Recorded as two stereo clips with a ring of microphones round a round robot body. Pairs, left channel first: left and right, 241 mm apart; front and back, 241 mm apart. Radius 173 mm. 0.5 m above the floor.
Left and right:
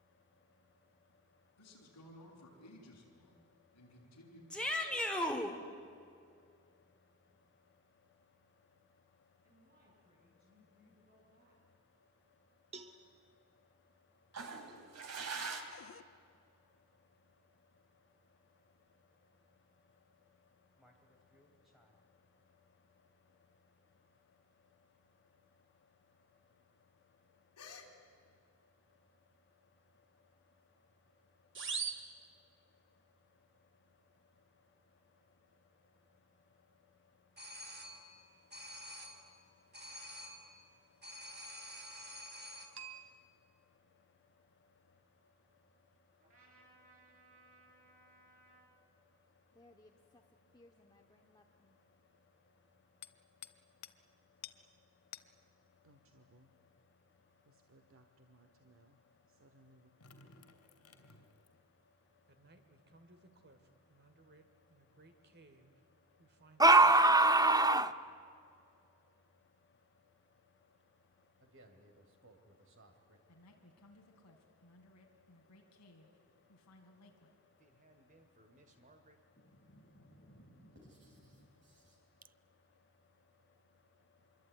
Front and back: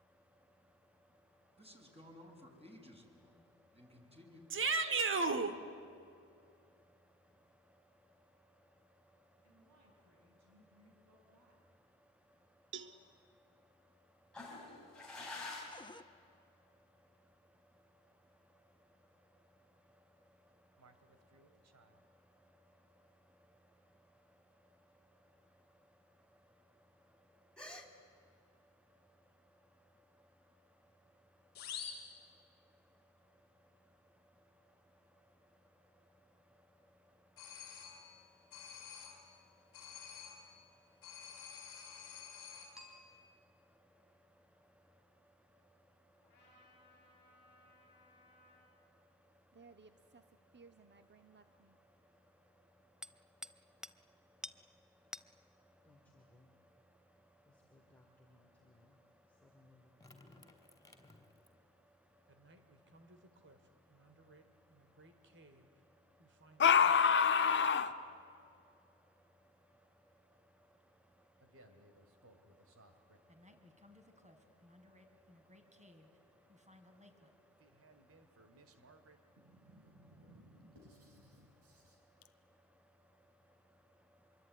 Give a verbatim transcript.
This has gone on for ages and continues. Damn you! There, the obsessive fears in my brain left me. Don't trouble, whispered Doctor Martineau, suddenly recalling. At night we come to the cliff and under it, in the great cave, we find... Ah! Again, David spoke with a soft breath. At night we come to the cliff and under it, in a great cave, we find a lakelet. If it hadn't been for Miss Margaret...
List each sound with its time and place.
1.6 s a man speaking: 115° left, 6 m
4.5 s a shout: 175° left, 1.8 m
9.4 s a woman speaking: 155° right, 6.5 m
12.7 s a cowbell: 155° right, 1.0 m
14.3 s a toilet flushing: 85° right, 3 m
15.7 s a cupboard door: 70° left, 1.1 m
20.8 s a man speaking: straight behind, 2 m
27.6 s a gasp: 85° left, 3 m
31.6 s a siren: 55° right, 2 m
37.4 s a doorbell: 45° right, 4.5 m
42.8 s a bell: 90° right, 2 m
46.2 s a trumpet: 60° right, 7.5 m
49.5 s a woman speaking: 160° left, 0.9 m
53.0 s hammering: 90° left, 1.1 m
55.8 s a woman speaking: 85° right, 1.4 m
60.0 s dripping: 75° left, 3 m
62.3 s a man speaking: 140° right, 1.8 m
66.6 s a scream: 20° right, 1.1 m
71.4 s a man speaking: 135° right, 2 m
73.3 s a man speaking: 120° left, 3.5 m
77.5 s a man speaking: 150° right, 1.9 m
79.4 s a sliding door: 155° left, 4.5 m
80.8 s writing: 145° right, 4 m
82.2 s dripping: 35° right, 0.8 m